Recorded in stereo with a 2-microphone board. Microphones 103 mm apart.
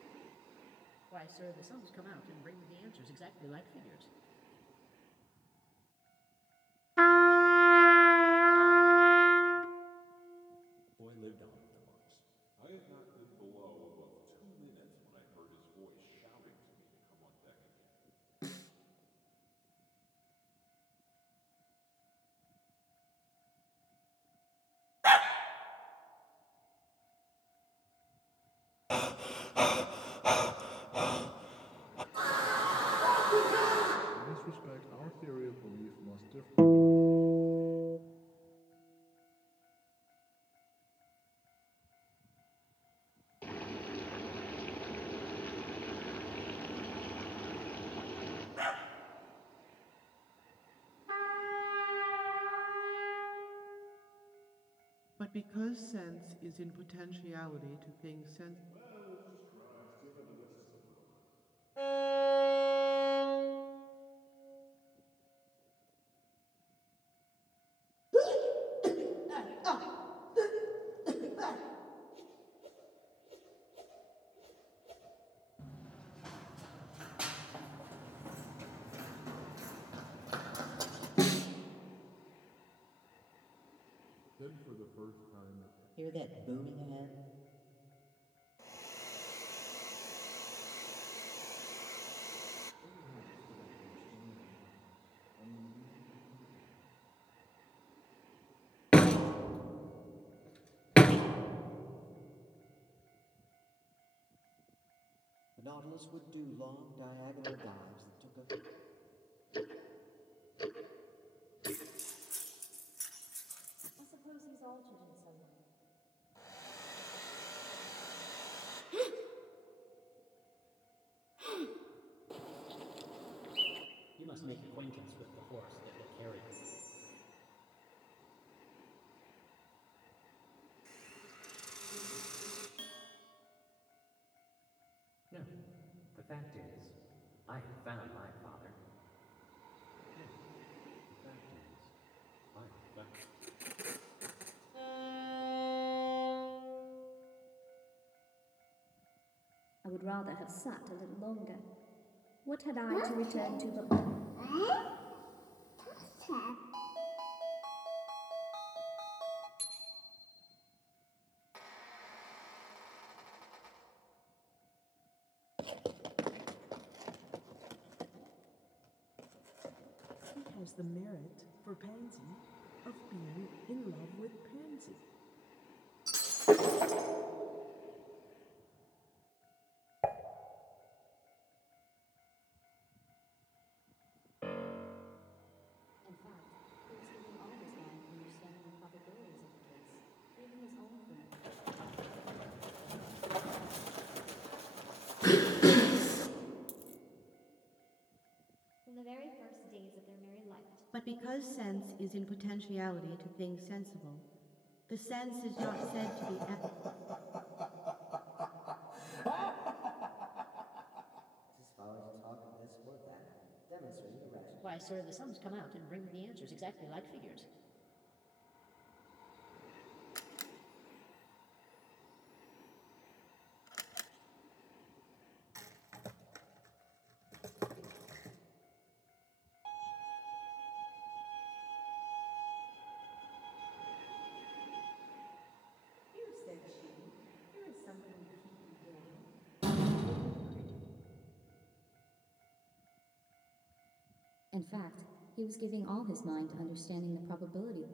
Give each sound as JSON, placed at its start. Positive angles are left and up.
{"t": 1.1, "sound": "a man speaking", "side_deg": -20, "distance_m": 2.5}
{"t": 7.0, "sound": "a trumpet", "side_deg": 5, "distance_m": 0.6}
{"t": 11.0, "sound": "a man speaking", "side_deg": -45, "distance_m": 3.0}
{"t": 12.6, "sound": "a man speaking", "side_deg": -70, "distance_m": 7.5}
{"t": 18.4, "sound": "a snare drum", "side_deg": 35, "distance_m": 0.7}
{"t": 25.0, "sound": "a dog barking", "side_deg": -25, "distance_m": 1.8}
{"t": 28.9, "sound": "breathing", "side_deg": 5, "distance_m": 0.9}
{"t": 32.1, "sound": "a scream", "side_deg": -55, "distance_m": 9.0}
{"t": 34.1, "sound": "a man speaking", "side_deg": 10, "distance_m": 2.0}
{"t": 36.6, "sound": "a guitar", "side_deg": -30, "distance_m": 0.5}
{"t": 43.4, "sound": "boiling", "side_deg": 20, "distance_m": 3.0}
{"t": 48.6, "sound": "a dog barking", "side_deg": -25, "distance_m": 3.0}
{"t": 51.1, "sound": "a trumpet", "side_deg": -40, "distance_m": 10.0}
{"t": 55.2, "sound": "a woman speaking", "side_deg": -10, "distance_m": 1.1}
{"t": 58.7, "sound": "a man speaking", "side_deg": -80, "distance_m": 9.5}
{"t": 61.8, "sound": "a violin", "side_deg": 20, "distance_m": 4.0}
{"t": 68.1, "sound": "a shout", "side_deg": -5, "distance_m": 5.0}
{"t": 72.1, "sound": "a whoosh", "side_deg": -80, "distance_m": 6.5}
{"t": 75.6, "sound": "running footsteps", "side_deg": 20, "distance_m": 1.9}
{"t": 81.2, "sound": "a snare drum", "side_deg": 35, "distance_m": 1.4}
{"t": 84.4, "sound": "a man speaking", "side_deg": -50, "distance_m": 1.9}
{"t": 86.0, "sound": "a man speaking", "side_deg": -60, "distance_m": 3.5}
{"t": 88.6, "sound": "a hair dryer", "side_deg": 30, "distance_m": 0.6}
{"t": 92.8, "sound": "a man speaking", "side_deg": -10, "distance_m": 6.0}
{"t": 98.9, "sound": "a door slam", "side_deg": 10, "distance_m": 1.4}
{"t": 105.6, "sound": "a man speaking", "side_deg": -45, "distance_m": 2.5}
{"t": 107.4, "sound": "ticking", "side_deg": 40, "distance_m": 2.0}
{"t": 111.7, "sound": "keys jangling", "side_deg": 0, "distance_m": 5.0}
{"t": 114.0, "sound": "a woman speaking", "side_deg": -75, "distance_m": 5.5}
{"t": 116.3, "sound": "a hair dryer", "side_deg": 30, "distance_m": 3.0}
{"t": 118.9, "sound": "a gasp", "side_deg": -10, "distance_m": 1.8}
{"t": 122.3, "sound": "a bird", "side_deg": 0, "distance_m": 1.6}
{"t": 124.2, "sound": "a man speaking", "side_deg": -40, "distance_m": 3.5}
{"t": 126.5, "sound": "a bell", "side_deg": -35, "distance_m": 7.5}
{"t": 130.8, "sound": "a hiss", "side_deg": 5, "distance_m": 2.5}
{"t": 132.8, "sound": "a bell", "side_deg": 15, "distance_m": 6.0}
{"t": 135.3, "sound": "a man speaking", "side_deg": -5, "distance_m": 7.5}
{"t": 140.2, "sound": "a man speaking", "side_deg": -55, "distance_m": 3.5}
{"t": 143.1, "sound": "tape being pulled", "side_deg": -15, "distance_m": 1.3}
{"t": 144.7, "sound": "a violin", "side_deg": -50, "distance_m": 5.0}
{"t": 149.8, "sound": "a woman speaking", "side_deg": 30, "distance_m": 2.0}
{"t": 152.9, "sound": "a child speaking", "side_deg": 35, "distance_m": 2.0}
{"t": 156.7, "sound": "a ringtone", "side_deg": -30, "distance_m": 1.5}
{"t": 159.6, "sound": "a bicycle bell", "side_deg": -65, "distance_m": 6.0}
{"t": 161.5, "sound": "a squeak", "side_deg": -15, "distance_m": 8.5}
{"t": 165.6, "sound": "footsteps", "side_deg": -55, "distance_m": 1.0}
{"t": 170.3, "sound": "a woman speaking", "side_deg": 15, "distance_m": 1.4}
{"t": 176.1, "sound": "breaking glass", "side_deg": -35, "distance_m": 8.0}
{"t": 180.0, "sound": "dishes clattering", "side_deg": -20, "distance_m": 1.2}
{"t": 184.4, "sound": "a piano", "side_deg": 15, "distance_m": 1.8}
{"t": 186.0, "sound": "a woman speaking", "side_deg": 5, "distance_m": 5.0}
{"t": 191.3, "sound": "running footsteps", "side_deg": -85, "distance_m": 7.0}
{"t": 195.2, "sound": "throat clearing", "side_deg": 35, "distance_m": 1.3}
{"t": 196.7, "sound": "a dropped coin", "side_deg": -70, "distance_m": 0.6}
{"t": 198.9, "sound": "a woman speaking", "side_deg": -10, "distance_m": 3.5}
{"t": 200.9, "sound": "a woman speaking", "side_deg": 15, "distance_m": 1.7}
{"t": 205.6, "sound": "laughter", "side_deg": 0, "distance_m": 3.5}
{"t": 211.5, "sound": "a man speaking", "side_deg": -65, "distance_m": 8.0}
{"t": 214.6, "sound": "a man speaking", "side_deg": -5, "distance_m": 3.0}
{"t": 220.2, "sound": "a camera shutter", "side_deg": 35, "distance_m": 0.5}
{"t": 225.6, "sound": "a rattle", "side_deg": -30, "distance_m": 0.9}
{"t": 229.7, "sound": "a violin", "side_deg": -80, "distance_m": 4.5}
{"t": 236.1, "sound": "a woman speaking", "side_deg": -10, "distance_m": 8.5}
{"t": 239.6, "sound": "a door slam", "side_deg": -70, "distance_m": 3.5}
{"t": 244.5, "sound": "a woman speaking", "side_deg": -40, "distance_m": 1.7}